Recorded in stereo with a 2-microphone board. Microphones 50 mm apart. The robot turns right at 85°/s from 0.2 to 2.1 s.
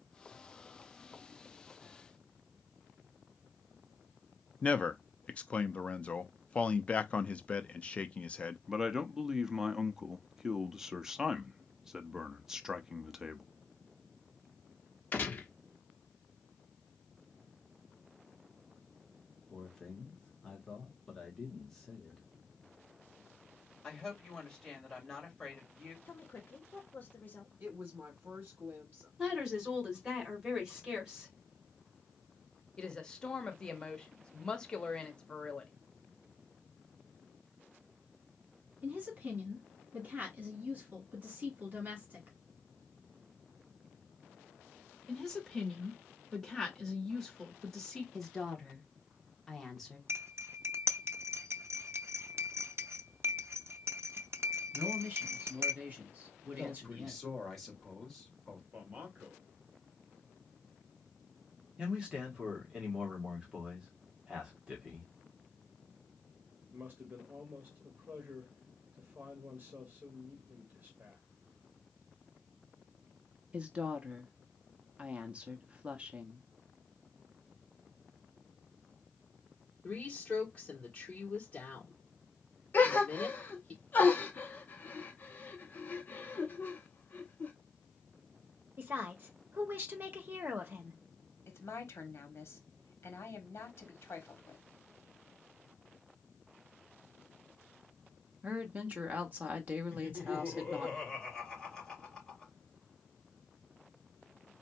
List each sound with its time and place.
4.6 s a man speaking: 25° left (ahead or behind), 0.5 m
8.7 s a man speaking: 10° right (ahead or behind), 0.6 m
15.1 s a gunshot: 35° left (ahead or behind), 1.0 m
19.5 s a man speaking: 10° left (ahead or behind), 1.3 m
23.8 s a woman speaking: 10° left (ahead or behind), 3 m
26.1 s a woman speaking: 40° left (ahead or behind), 1.7 m
27.6 s a woman speaking: 40° right (ahead or behind), 1.1 m
29.2 s a woman speaking: 15° right (ahead or behind), 2.5 m
32.8 s a woman speaking: 15° left (ahead or behind), 0.9 m
38.8 s a woman speaking: 35° right (ahead or behind), 2.0 m
45.1 s a woman speaking: 5° left (ahead or behind), 2 m
48.1 s a woman speaking: 5° left (ahead or behind), 1.6 m
50.1 s cutlery clinking: 55° right (ahead or behind), 0.5 m
54.7 s a man speaking: 30° right (ahead or behind), 2.5 m
56.6 s a man speaking: centre (ahead or behind), 2.5 m
58.7 s a man speaking: 35° right (ahead or behind), 1.7 m
61.8 s a man speaking: 20° right (ahead or behind), 1.4 m
66.7 s a man speaking: 35° right (ahead or behind), 1.2 m
73.5 s a woman speaking: 20° right (ahead or behind), 0.7 m
79.8 s a woman speaking: 20° left (ahead or behind), 1.9 m
82.7 s a gasp: 40° left (ahead or behind), 1.1 m
88.8 s a woman speaking: 40° right (ahead or behind), 1.1 m
91.5 s a woman speaking: 65° left (ahead or behind), 1.4 m
98.4 s a woman speaking: 30° right (ahead or behind), 0.9 m
99.9 s laughter: 10° left (ahead or behind), 3.5 m